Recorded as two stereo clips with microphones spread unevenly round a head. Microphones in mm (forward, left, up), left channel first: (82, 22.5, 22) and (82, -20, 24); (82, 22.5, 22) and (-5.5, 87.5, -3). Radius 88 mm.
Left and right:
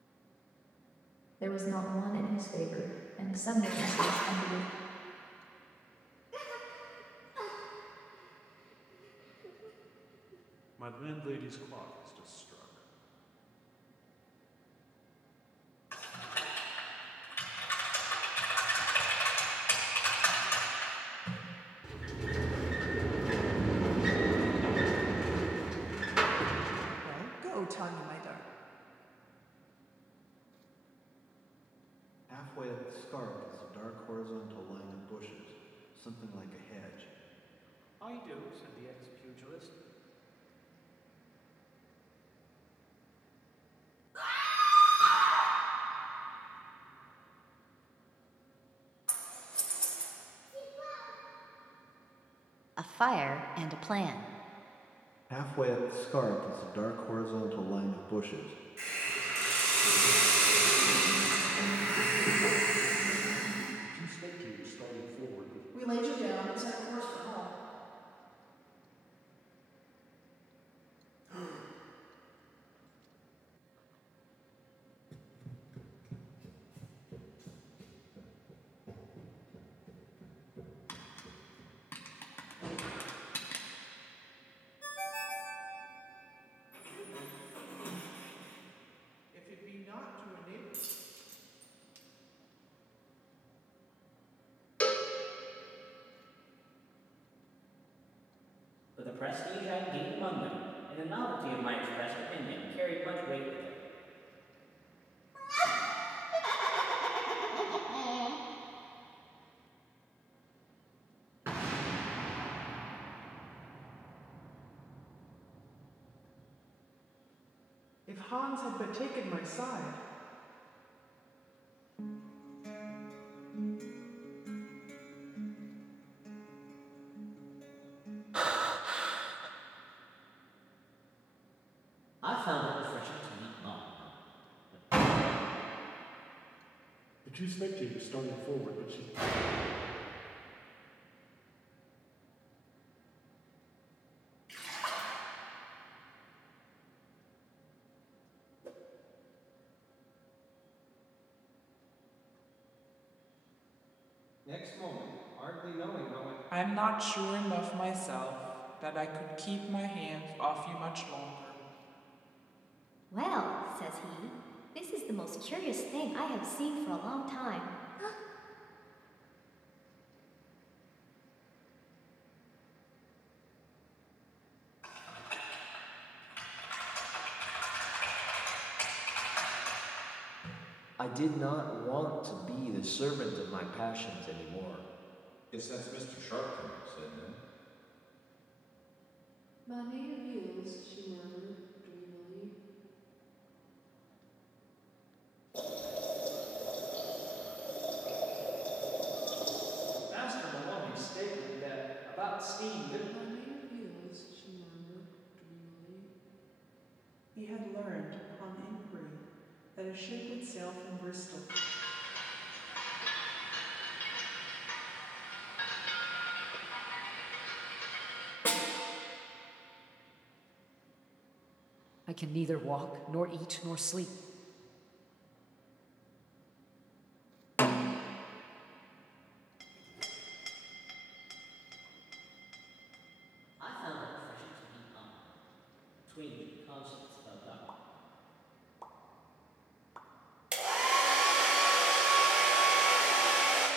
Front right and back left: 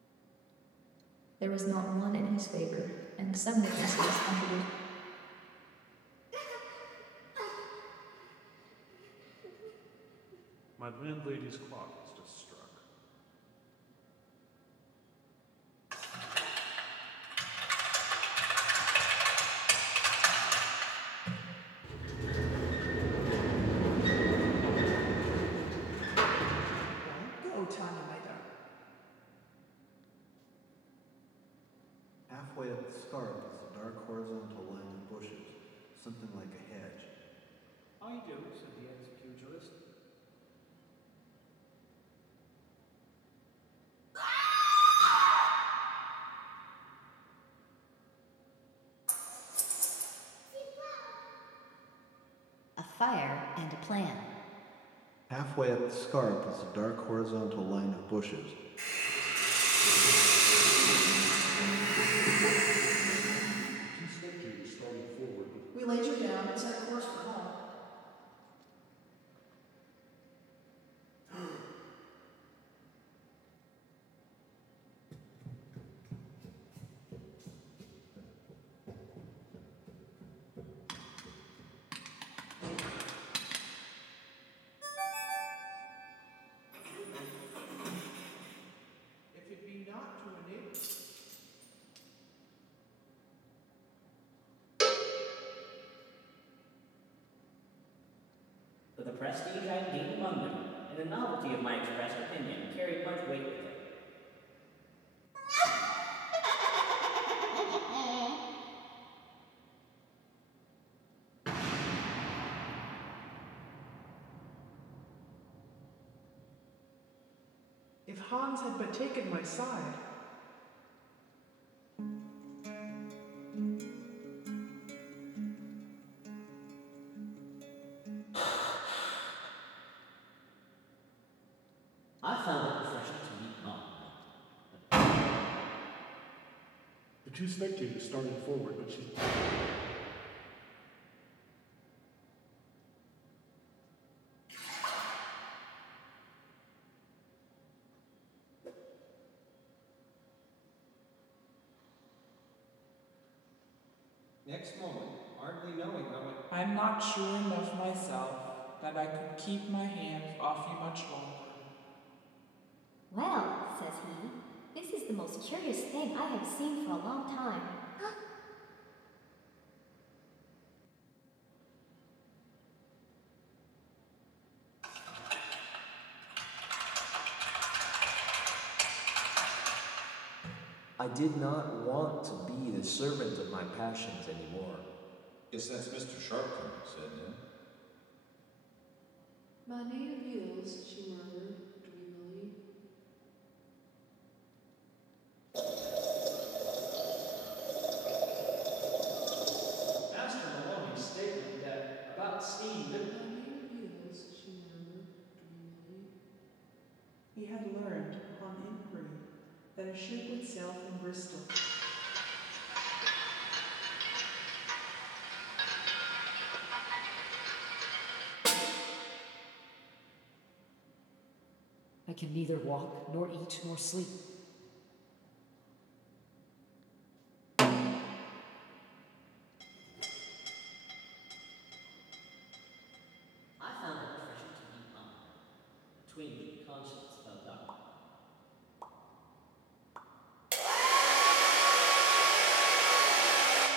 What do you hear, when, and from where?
1.4 s a woman speaking: 120° left, 1.3 m
3.6 s a splash: 20° left, 1.6 m
6.3 s a gasp: 165° right, 0.8 m
10.8 s a man speaking: 175° left, 0.7 m
15.9 s typing on a keyboard: 75° left, 1.8 m
21.8 s a sliding door: 20° right, 1.3 m
27.0 s a woman speaking: 85° right, 0.6 m
32.3 s a man speaking: 35° left, 1.4 m
38.0 s a man speaking: 5° right, 2 m
44.1 s a scream: 155° right, 1.0 m
49.1 s scissors: 20° left, 1.8 m
50.5 s a child speaking: 170° right, 2.5 m
52.8 s a woman speaking: 20° right, 0.6 m
55.3 s a man speaking: 55° left, 0.7 m
58.8 s a hiss: 110° right, 2.5 m
63.8 s a man speaking: 70° right, 1.8 m
65.7 s a woman speaking: 150° right, 2.5 m
71.2 s a gasp: 125° right, 1.2 m
75.1 s running footsteps: 20° left, 1.0 m; by 81.7 s 135° right, 5.5 m
80.9 s tapping: 60° left, 1.0 m
82.6 s a whoosh: 160° right, 3 m
84.8 s a ringtone: 35° left, 1.5 m
86.7 s a sliding door: 55° left, 2 m
89.3 s a woman speaking: 50° right, 3 m
90.7 s a dropped coin: 110° right, 0.5 m
94.8 s a cowbell: 45° left, 0.6 m
99.0 s a man speaking: 120° right, 2.5 m
105.3 s laughter: straight behind, 1.2 m
111.5 s an explosion: 115° right, 1.7 m
118.1 s a woman speaking: 160° right, 1.0 m
122.0 s a guitar: 165° left, 0.5 m
128.3 s breathing: 25° right, 0.5 m
132.2 s a man speaking: 115° right, 1.3 m
134.9 s a door slam: 130° right, 3.5 m
137.2 s a man speaking: 45° left, 1.6 m
139.1 s an explosion: 90° right, 3.5 m
144.5 s a splash: straight ahead, 3 m
148.6 s a whoosh: 95° right, 0.7 m
154.4 s a man speaking: 160° right, 2 m
156.5 s a woman speaking: 5° right, 1.2 m
163.1 s a woman speaking: 15° left, 1.4 m
168.0 s a gasp: 40° left, 0.8 m
174.8 s typing on a keyboard: 125° left, 1.5 m
181.0 s a man speaking: 30° left, 1.1 m
185.5 s a man speaking: 130° left, 1.4 m
189.7 s a woman speaking: 140° right, 2.5 m
195.5 s boiling: 40° left, 2 m
200.1 s a man speaking: 75° right, 3.5 m
203.1 s a woman speaking: 45° right, 2.5 m
207.3 s a woman speaking: 75° right, 2.5 m
211.5 s a chime: 85° left, 1.0 m
218.4 s a snare drum: 50° left, 1.6 m
222.1 s a man speaking: 15° right, 0.7 m
227.6 s a snare drum: 50° left, 0.5 m
229.6 s a clink: 10° right, 1.4 m
233.6 s a man speaking: 125° right, 3.5 m
237.7 s a pop: 25° left, 0.7 m
240.5 s a hair dryer: 155° right, 0.6 m